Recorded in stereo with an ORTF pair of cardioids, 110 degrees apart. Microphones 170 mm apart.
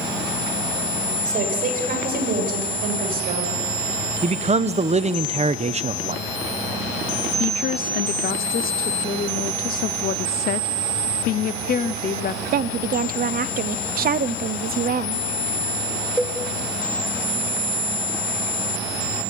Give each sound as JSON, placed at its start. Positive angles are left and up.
{"t": 1.2, "sound": "a woman speaking", "azimuth_deg": -55, "distance_m": 9.0}
{"t": 4.2, "sound": "a man speaking", "azimuth_deg": -40, "distance_m": 1.1}
{"t": 7.4, "sound": "a woman speaking", "azimuth_deg": 60, "distance_m": 1.0}
{"t": 12.5, "sound": "a woman speaking", "azimuth_deg": -65, "distance_m": 0.8}
{"t": 16.2, "sound": "a cowbell", "azimuth_deg": -5, "distance_m": 1.9}